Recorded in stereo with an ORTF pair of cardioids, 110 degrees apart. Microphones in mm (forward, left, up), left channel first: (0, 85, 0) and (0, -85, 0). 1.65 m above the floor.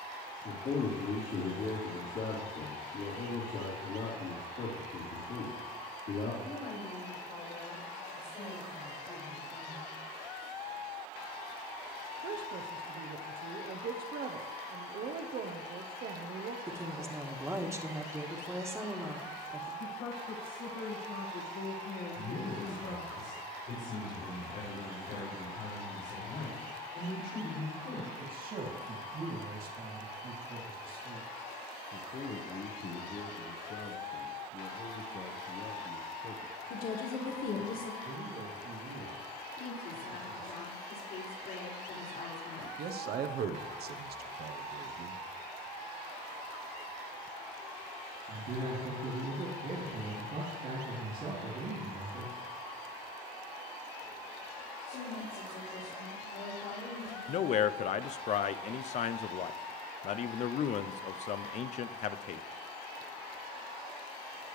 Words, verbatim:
The full solution is there to the character. Your whole child cannot be perfect in the truth. Throughout First person to be written to a David's brother, and the Earl of Dornford's family left. The king was not obliged to have David for a son-in-law. He touched with slippery topics in his hair. It seemed to him better than regarding kindness and life, and he treated him first as short and cruel respond with focus sweet. The king agreed to adhere to the character. Your whole child cannot be perfect. The judges of the field disappeared. Thank you, sir. His face flared from his eyes. Yes, I have heard of it, said Mister Carroll gravely. I do not think that he was careful and crossed back to himself a reading method. Nowhere could I descry any signs of life, not even the ruins of some ancient habitation.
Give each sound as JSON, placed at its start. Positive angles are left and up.
{"t": 0.4, "sound": "a man speaking", "azimuth_deg": 60, "distance_m": 3.5}
{"t": 6.4, "sound": "a woman speaking", "azimuth_deg": 55, "distance_m": 5.5}
{"t": 12.2, "sound": "a woman speaking", "azimuth_deg": -65, "distance_m": 0.9}
{"t": 16.7, "sound": "a woman speaking", "azimuth_deg": -15, "distance_m": 1.5}
{"t": 19.8, "sound": "a woman speaking", "azimuth_deg": 60, "distance_m": 2.0}
{"t": 22.1, "sound": "a man speaking", "azimuth_deg": 65, "distance_m": 5.5}
{"t": 28.2, "sound": "a man speaking", "azimuth_deg": -65, "distance_m": 2.5}
{"t": 31.9, "sound": "a man speaking", "azimuth_deg": 45, "distance_m": 1.4}
{"t": 36.7, "sound": "a woman speaking", "azimuth_deg": 60, "distance_m": 1.7}
{"t": 38.0, "sound": "a man speaking", "azimuth_deg": -65, "distance_m": 2.5}
{"t": 39.6, "sound": "a woman speaking", "azimuth_deg": 70, "distance_m": 6.0}
{"t": 42.8, "sound": "a man speaking", "azimuth_deg": -70, "distance_m": 0.9}
{"t": 48.3, "sound": "a man speaking", "azimuth_deg": -65, "distance_m": 2.5}
{"t": 54.8, "sound": "a woman speaking", "azimuth_deg": 65, "distance_m": 5.0}
{"t": 57.3, "sound": "a man speaking", "azimuth_deg": 45, "distance_m": 0.6}